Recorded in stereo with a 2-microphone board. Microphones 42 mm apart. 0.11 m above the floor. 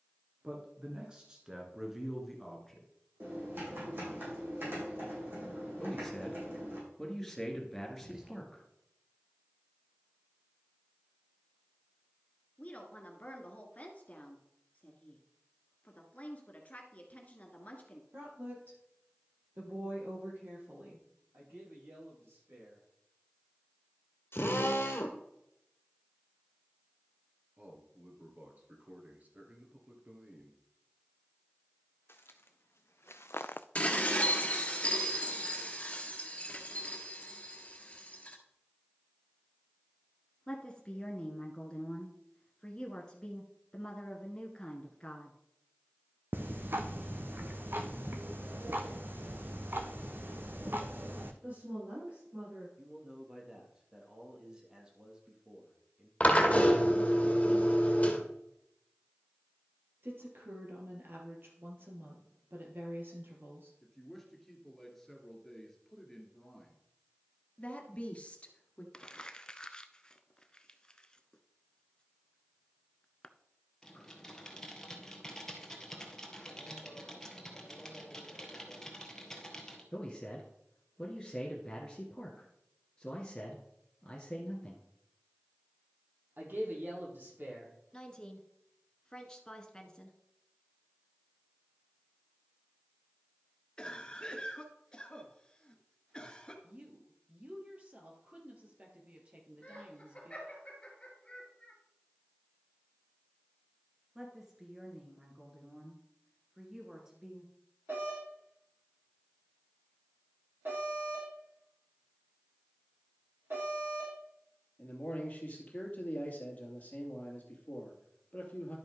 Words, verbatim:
But the next step revealed the object. Well, he said, what do you say to Battersea Park? "We don't want to burn the whole fence down," said he, "for the flames would attract the attention of the Munchkin." Trot looked the boy over carefully. I gave a yell of despair. All LibriVox recordings are in the public domain. "Let this be your name, my golden one, for you are to be the mother of a new kind of god." The smallest mother. You will know by that, that all is as was before. In Fits occurred on an average once a month, but at various intervals. If you wish to keep a leg several days, put it in brine. That beast would... So he said, what do you say to Battersea Park? So I said, I say nothing. I gave a yell of despair. nineteen. French spiced venison. You, you yourself couldn't have suspected me of taking the diamonds. Let this be your name, my golden one, for you are to be... In the morning, she secured to the ice edge on the same line as before, but a few hundred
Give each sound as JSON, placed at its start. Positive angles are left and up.
{"t": 0.4, "sound": "a man speaking", "side_deg": -30, "distance_m": 1.8}
{"t": 3.2, "sound": "typing on a keyboard", "side_deg": -55, "distance_m": 5.0}
{"t": 5.8, "sound": "a man speaking", "side_deg": 5, "distance_m": 2.0}
{"t": 8.0, "sound": "whispering", "side_deg": -15, "distance_m": 2.0}
{"t": 12.6, "sound": "a woman speaking", "side_deg": 35, "distance_m": 1.8}
{"t": 18.1, "sound": "a woman speaking", "side_deg": -45, "distance_m": 4.0}
{"t": 21.3, "sound": "a man speaking", "side_deg": -75, "distance_m": 6.0}
{"t": 24.3, "sound": "a drill", "side_deg": 65, "distance_m": 1.5}
{"t": 27.6, "sound": "a man speaking", "side_deg": -35, "distance_m": 2.5}
{"t": 32.1, "sound": "footsteps", "side_deg": 65, "distance_m": 1.8}
{"t": 33.8, "sound": "dishes clattering", "side_deg": 30, "distance_m": 1.5}
{"t": 40.5, "sound": "a woman speaking", "side_deg": 20, "distance_m": 1.1}
{"t": 46.3, "sound": "ticking", "side_deg": -55, "distance_m": 0.9}
{"t": 51.4, "sound": "a woman speaking", "side_deg": -50, "distance_m": 5.5}
{"t": 52.8, "sound": "a man speaking", "side_deg": -20, "distance_m": 2.5}
{"t": 56.2, "sound": "a drill", "side_deg": 30, "distance_m": 1.7}
{"t": 60.0, "sound": "a woman speaking", "side_deg": -60, "distance_m": 3.0}
{"t": 63.8, "sound": "a man speaking", "side_deg": 5, "distance_m": 2.5}
{"t": 67.6, "sound": "a woman speaking", "side_deg": 30, "distance_m": 1.5}
{"t": 68.9, "sound": "crumpling", "side_deg": 20, "distance_m": 0.6}
{"t": 73.8, "sound": "typing on a keyboard", "side_deg": 15, "distance_m": 1.8}
{"t": 79.9, "sound": "a man speaking", "side_deg": 20, "distance_m": 1.6}
{"t": 86.4, "sound": "a man speaking", "side_deg": -55, "distance_m": 4.0}
{"t": 87.9, "sound": "a woman speaking", "side_deg": 20, "distance_m": 1.1}
{"t": 93.8, "sound": "a cough", "side_deg": 20, "distance_m": 1.5}
{"t": 96.6, "sound": "a woman speaking", "side_deg": -30, "distance_m": 2.5}
{"t": 99.6, "sound": "laughter", "side_deg": 30, "distance_m": 2.5}
{"t": 104.2, "sound": "a woman speaking", "side_deg": -10, "distance_m": 1.9}
{"t": 107.9, "sound": "a doorbell", "side_deg": -60, "distance_m": 6.0}
{"t": 114.8, "sound": "a man speaking", "side_deg": 35, "distance_m": 2.5}